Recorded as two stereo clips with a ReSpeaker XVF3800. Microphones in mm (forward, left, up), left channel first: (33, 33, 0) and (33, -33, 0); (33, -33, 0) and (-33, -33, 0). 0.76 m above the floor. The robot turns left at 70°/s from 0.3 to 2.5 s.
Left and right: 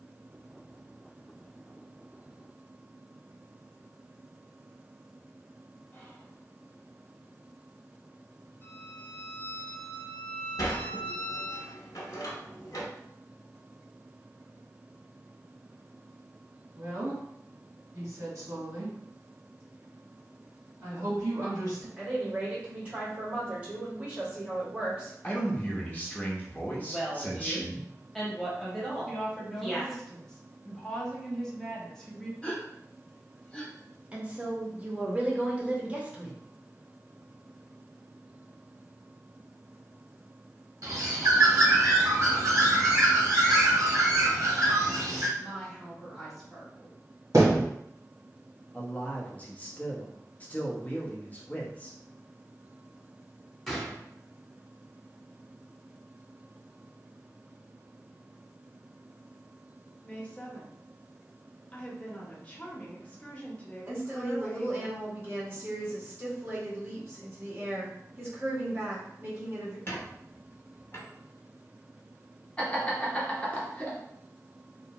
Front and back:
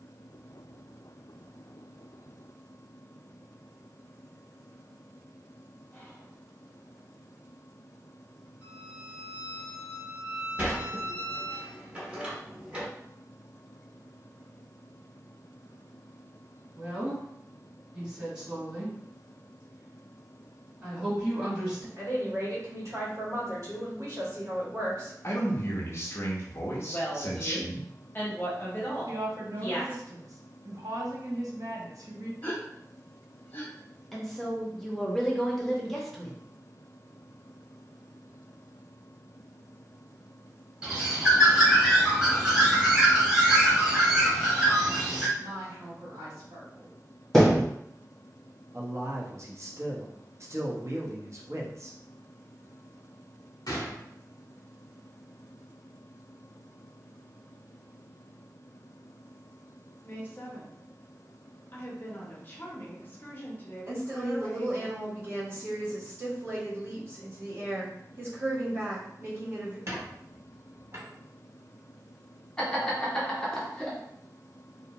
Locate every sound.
5.9 s whispering: 50° left, 0.8 m
8.6 s a violin: 130° left, 0.9 m
10.6 s a sliding door: 110° left, 0.7 m
16.8 s a woman speaking: 105° right, 1.9 m
22.0 s a woman speaking: 155° right, 1.5 m
25.2 s a man speaking: 35° left, 0.6 m
26.8 s a woman speaking: 5° left, 0.9 m
29.1 s a woman speaking: 170° left, 0.8 m
32.4 s a gasp: 30° left, 0.7 m
34.1 s a woman speaking: 80° right, 0.6 m
40.8 s a bird: 100° right, 1.0 m
45.4 s a woman speaking: straight behind, 1.3 m
47.3 s a thud: 90° right, 0.9 m
48.7 s a man speaking: 150° left, 0.7 m
53.7 s a gunshot: 5° left, 0.7 m
60.0 s a woman speaking: 40° left, 0.8 m
63.9 s a woman speaking: 135° right, 1.4 m
69.9 s a squeak: 140° left, 0.7 m
72.6 s laughter: 60° left, 0.8 m